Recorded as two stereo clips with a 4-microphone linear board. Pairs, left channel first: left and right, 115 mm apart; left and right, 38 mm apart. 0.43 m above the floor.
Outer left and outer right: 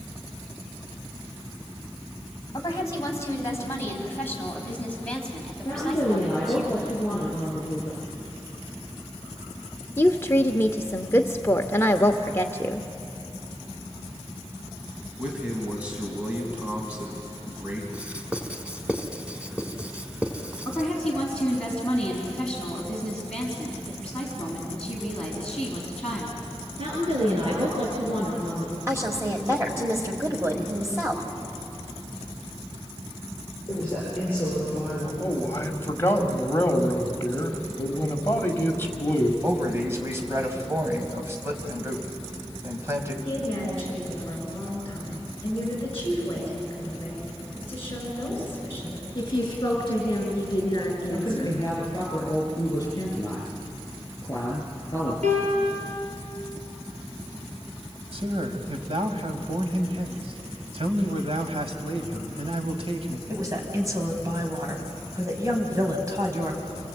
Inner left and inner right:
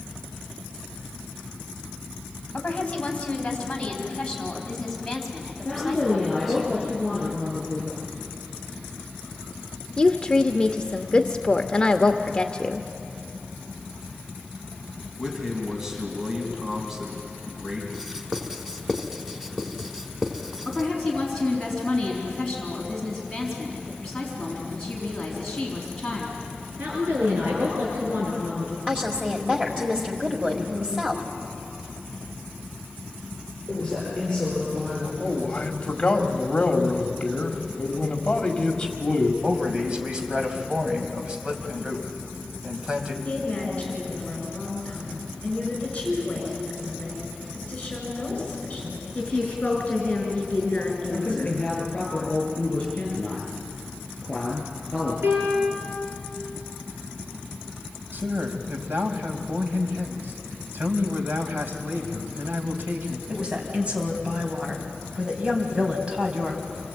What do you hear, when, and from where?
2.5 s a woman speaking: 30° left (ahead or behind), 3.5 m; by 6.7 s 5° right (ahead or behind), 3.5 m
5.7 s a woman speaking: 35° left (ahead or behind), 7.5 m
10.0 s a woman speaking: 20° left (ahead or behind), 0.9 m
15.2 s a man speaking: 10° right (ahead or behind), 3.5 m
17.9 s writing: 10° right (ahead or behind), 1.6 m
20.6 s a woman speaking: 10° left (ahead or behind), 4 m
26.8 s a woman speaking: 50° right (ahead or behind), 5.5 m
28.9 s a woman speaking: 25° right (ahead or behind), 2.0 m
33.7 s a woman speaking: 10° left (ahead or behind), 10 m
35.2 s a man speaking: 20° left (ahead or behind), 2 m
39.4 s a man speaking: 25° right (ahead or behind), 2.5 m
43.2 s a woman speaking: 20° left (ahead or behind), 6 m
49.1 s a woman speaking: 30° left (ahead or behind), 5.5 m
51.1 s a man speaking: 30° left (ahead or behind), 8 m
55.2 s a piano: 80° right, 7.5 m
58.1 s a man speaking: 60° right (ahead or behind), 2.5 m
63.3 s a woman speaking: 30° right (ahead or behind), 3.5 m